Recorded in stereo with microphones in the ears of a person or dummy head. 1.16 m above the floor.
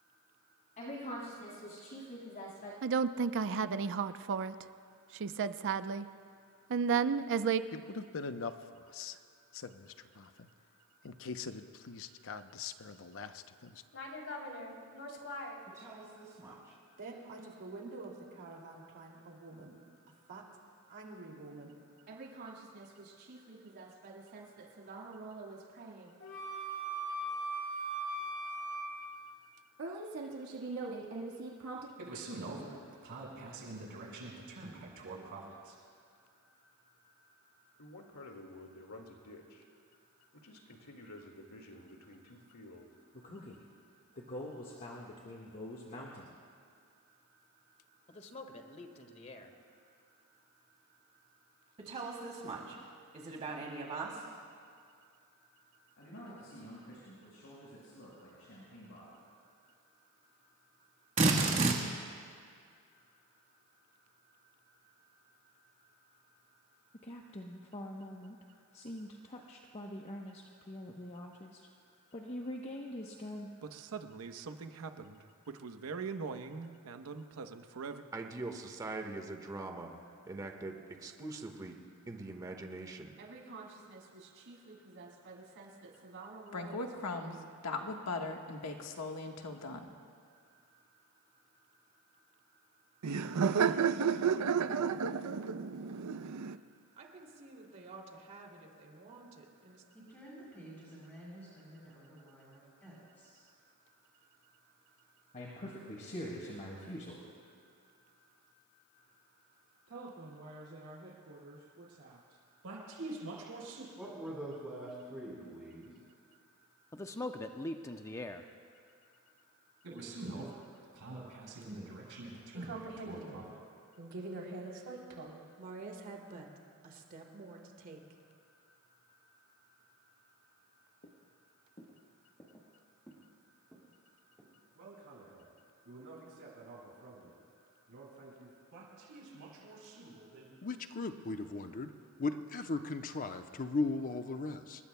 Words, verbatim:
Every consciousness was chiefly possessed by... I don't think I have any heart for it, she said sadly. And then, as late... It would have been enough for us, said Mister Moffat, in case it had pleased God to spare the last of those... Neither governor, nor squire. But tell us this much. Then out of the window of the caravan climbed a woman, a fat, angry woman. Every consciousness was chiefly possessed by the sense that Savonarola was praying. Early symptoms should be noted and receive prompt... It was soon over, the cloud passing in the direction of the turnpike toward Providence. In one part of the wood there runs a ditch, which is continued as a division between two fields. Mukugi, the goal was found between those mountains. Well, the smoke of it leaped into the air. But tell us this much. Is it about any of us? I do not like to see young Christians with shoulders that slope like a champagne bottle. The captain, for a moment, seemed touched by the earnest appeal of the artist, but he regained his strength. But suddenly something happened, which was very annoying and unpleasant for every... Ideal society is a drama enacted exclusively in the imagination. Every consciousness was chiefly possessed by the sense that Savonarola... Sprinkle with crumbs, dot with butter, and bake slowly until done. I can see that they ought to have it if they want it. And he turned the pages and ran his finger down the line of X. I am perfectly serious in my refusal. Telephone wires at our headquarters were tapped. Black tea is much more soup. What were those last three, please? But the smoke of it leaped into the air. It was soon over, the cloud passing in the direction of the turnpike toward Providence. And giving her head a slight toss, Marius had but a step more to take. Well, Conrad, we will not accept that offer from you. Nor thank you. Black tea is much more suitable than... Which group, we'd have wondered, would ever contrive to rule all the rest?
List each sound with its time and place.
0.8 s a woman speaking: 40° left (ahead or behind), 7 m; by 2.7 s 45° left (ahead or behind), 6.5 m
2.8 s a woman speaking: 60° right (ahead or behind), 0.6 m
7.7 s a man speaking: 65° left (ahead or behind), 0.8 m
13.9 s a woman speaking: 70° left (ahead or behind), 3.5 m
15.7 s a woman speaking: 20° right (ahead or behind), 4 m
17.0 s a woman speaking: 55° right (ahead or behind), 2.5 m
22.1 s a woman speaking: 55° right (ahead or behind), 6.5 m
26.2 s a flute: 60° left (ahead or behind), 3.5 m
29.8 s a woman speaking: 85° right, 1.7 m
32.0 s a man speaking: 60° right (ahead or behind), 5.5 m
37.8 s a man speaking: 75° left (ahead or behind), 2 m
43.1 s a man speaking: 40° left (ahead or behind), 1.6 m
48.1 s a man speaking: 30° left (ahead or behind), 1.7 m
51.8 s a woman speaking: 30° right (ahead or behind), 3 m
56.0 s a man speaking: 75° left (ahead or behind), 5 m
61.2 s a drill: 30° right (ahead or behind), 1.4 m
66.9 s a woman speaking: 30° left (ahead or behind), 1.0 m
73.6 s a man speaking: 75° right (ahead or behind), 1.0 m
78.1 s a man speaking: 20° right (ahead or behind), 1.5 m
83.2 s a woman speaking: 65° right (ahead or behind), 7.5 m
86.5 s a woman speaking: 80° left, 1.4 m
93.0 s laughter: 85° right, 0.7 m
97.0 s a woman speaking: 40° right (ahead or behind), 3 m
99.9 s a woman speaking: 5° left (ahead or behind), 6.5 m
105.3 s a man speaking: 35° left (ahead or behind), 2 m
109.9 s a woman speaking: 85° right, 2.5 m
112.6 s a man speaking: 80° right, 4 m
114.0 s a man speaking: centre (ahead or behind), 4.5 m
116.9 s a man speaking: 10° left (ahead or behind), 0.6 m
119.8 s a man speaking: 85° right, 8 m
122.5 s a woman speaking: 70° right (ahead or behind), 3.5 m
125.6 s a woman speaking: 45° right (ahead or behind), 1.7 m
131.0 s footsteps: 50° left (ahead or behind), 2.5 m; by 134.5 s 5° right (ahead or behind), 5.5 m
134.8 s a man speaking: 60° right (ahead or behind), 6 m
138.7 s a man speaking: 75° right (ahead or behind), 4 m
140.6 s a man speaking: 35° left (ahead or behind), 0.7 m